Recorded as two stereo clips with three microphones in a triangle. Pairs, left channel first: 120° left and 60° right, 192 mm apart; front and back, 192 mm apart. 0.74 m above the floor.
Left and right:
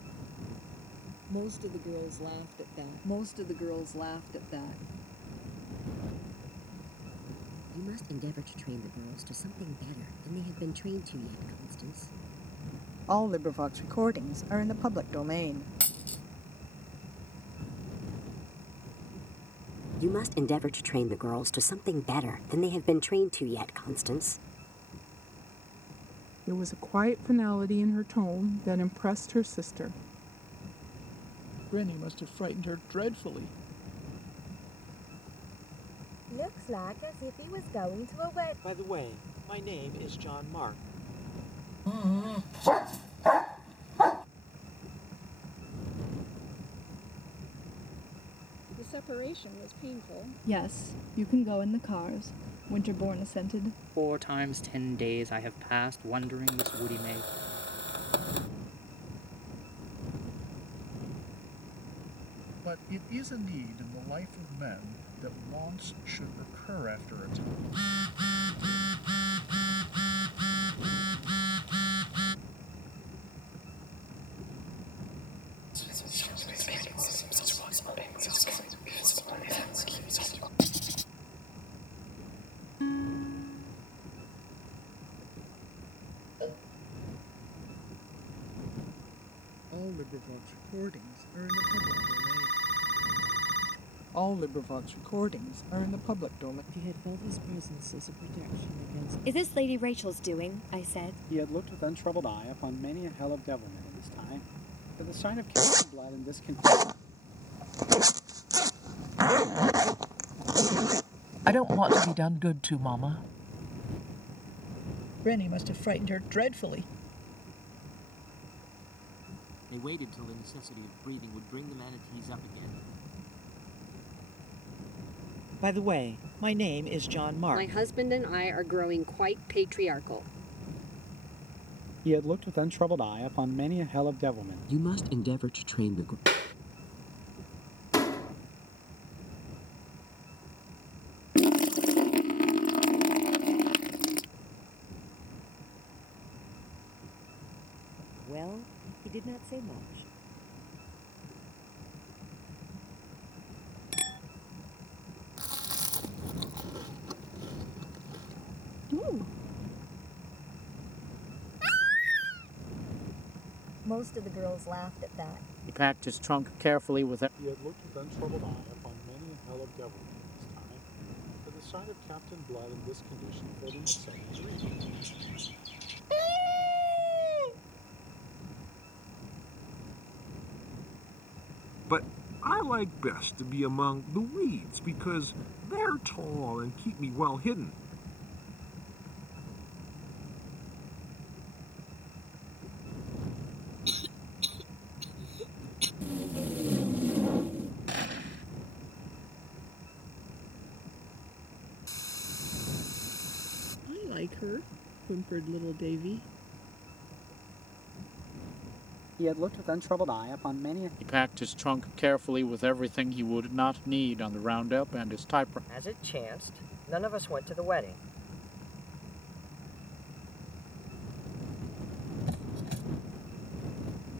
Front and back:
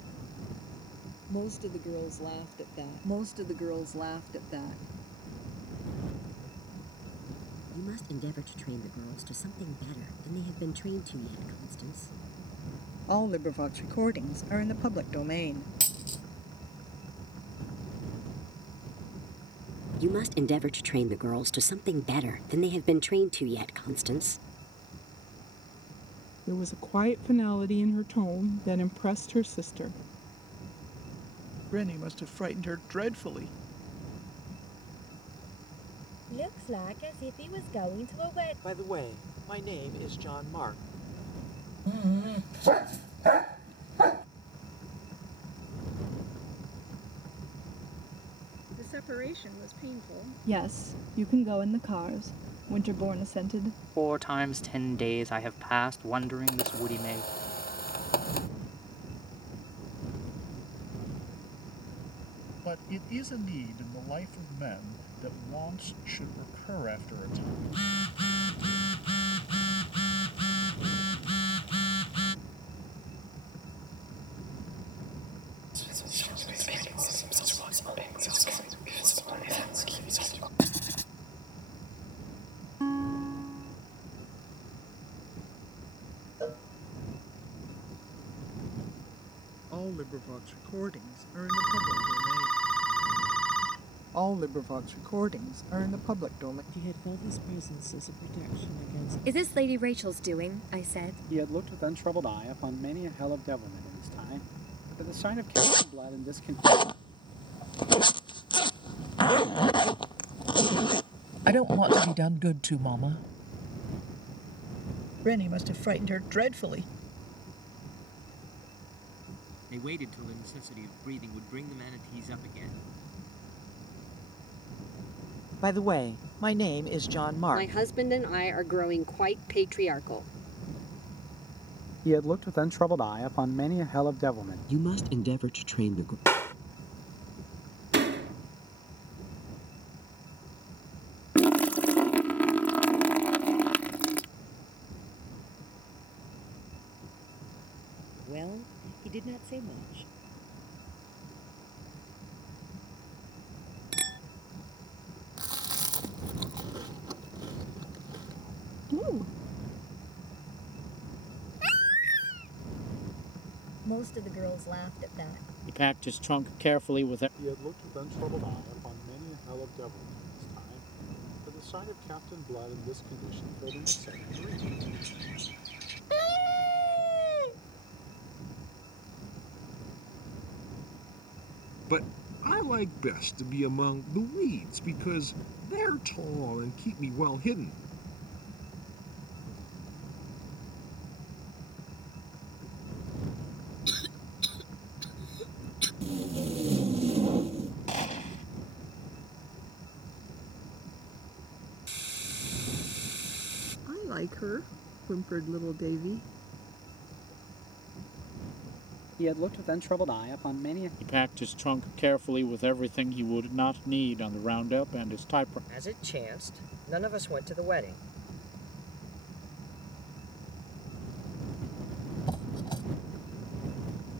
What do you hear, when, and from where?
1.3 s a woman speaking: 35° right
3.0 s a woman speaking: 155° left
7.7 s a woman speaking: 25° right
13.1 s a woman speaking: 10° left
15.8 s a dropped coin: 40° left
20.0 s a woman speaking: 165° right
26.5 s a woman speaking: 5° left
31.7 s a man speaking: 90° left
36.3 s a woman speaking: 45° left
38.6 s a man speaking: 60° left
41.9 s a dog barking: 150° right
48.8 s a woman speaking: 175° right
50.5 s a woman speaking: 145° left
54.0 s a man speaking: 85° right
56.2 s a camera shutter: 40° right
62.6 s a man speaking: 40° right
67.7 s a phone buzzing: 20° right
75.8 s whispering: 150° left
80.6 s writing: 75° left
82.8 s a guitar: 105° left
86.4 s a cowbell: 105° right
89.7 s a woman speaking: 90° right
91.5 s a phone ringing: 85° right
94.1 s a woman speaking: 135° left
96.7 s a woman speaking: 25° right
99.3 s a woman speaking: 170° left
101.3 s a man speaking: 150° left
105.5 s a zipper: 15° right
111.5 s a woman speaking: 145° right
115.2 s a man speaking: 155° left
119.7 s a man speaking: 175° right
125.6 s a man speaking: 55° right
127.5 s a woman speaking: 35° right
132.1 s a man speaking: 65° right
134.7 s a woman speaking: 55° left
136.3 s a clap: 75° right
137.9 s a door slam: 170° right
141.3 s a splash: 80° left
148.3 s a woman speaking: 135° right
153.9 s a clink: 160° left
155.4 s chewing: 120° right
161.6 s a baby crying: 45° right
163.8 s a woman speaking: 15° left
165.7 s a man speaking: 10° left
167.4 s a man speaking: 120° right
173.7 s a bird: 170° left
176.1 s a scream: 15° right
181.9 s a man speaking: 40° left
188.0 s a whoosh: 105° right
193.9 s a cough: 5° right
196.0 s tape being pulled: 135° right
197.9 s a gunshot: 50° right
201.9 s frying: 170° right
203.9 s a woman speaking: 105° right
209.2 s a man speaking: 5° left
211.0 s a man speaking: 25° left
215.7 s a man speaking: 160° right
222.3 s a squeak: 65° right